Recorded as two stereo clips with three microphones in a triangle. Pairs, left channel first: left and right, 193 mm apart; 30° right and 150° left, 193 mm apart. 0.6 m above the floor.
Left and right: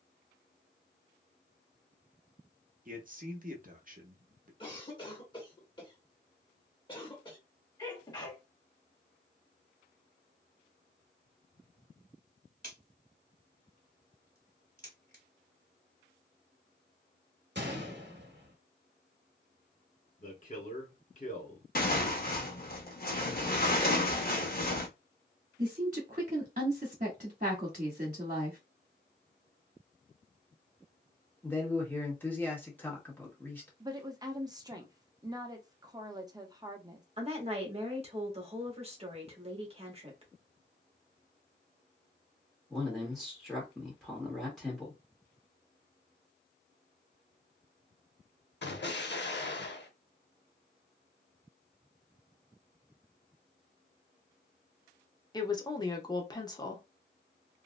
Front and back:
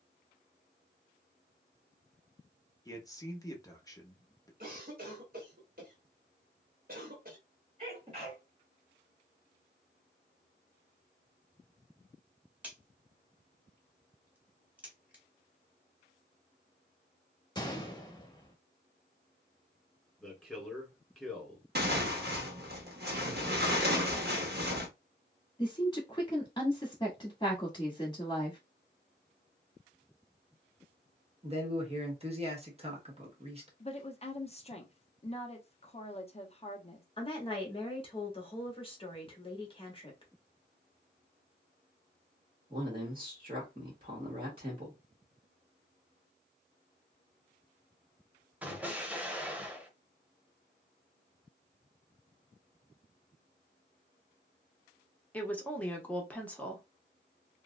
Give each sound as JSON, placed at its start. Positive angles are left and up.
{"t": 2.9, "sound": "a man speaking", "azimuth_deg": -95, "distance_m": 0.8}
{"t": 4.6, "sound": "a cough", "azimuth_deg": 145, "distance_m": 1.2}
{"t": 7.8, "sound": "a sneeze", "azimuth_deg": 140, "distance_m": 1.4}
{"t": 12.6, "sound": "a crack", "azimuth_deg": -125, "distance_m": 1.1}
{"t": 17.6, "sound": "a gunshot", "azimuth_deg": -100, "distance_m": 0.8}
{"t": 20.2, "sound": "a man speaking", "azimuth_deg": 60, "distance_m": 1.5}
{"t": 21.8, "sound": "tearing paper", "azimuth_deg": 120, "distance_m": 0.7}
{"t": 25.6, "sound": "a woman speaking", "azimuth_deg": -90, "distance_m": 1.2}
{"t": 31.4, "sound": "a man speaking", "azimuth_deg": 160, "distance_m": 1.1}
{"t": 33.8, "sound": "a woman speaking", "azimuth_deg": -40, "distance_m": 0.6}
{"t": 37.2, "sound": "a woman speaking", "azimuth_deg": -65, "distance_m": 1.1}
{"t": 42.7, "sound": "a man speaking", "azimuth_deg": 175, "distance_m": 1.2}
{"t": 48.6, "sound": "an explosion", "azimuth_deg": 70, "distance_m": 0.6}
{"t": 55.3, "sound": "a woman speaking", "azimuth_deg": 45, "distance_m": 0.6}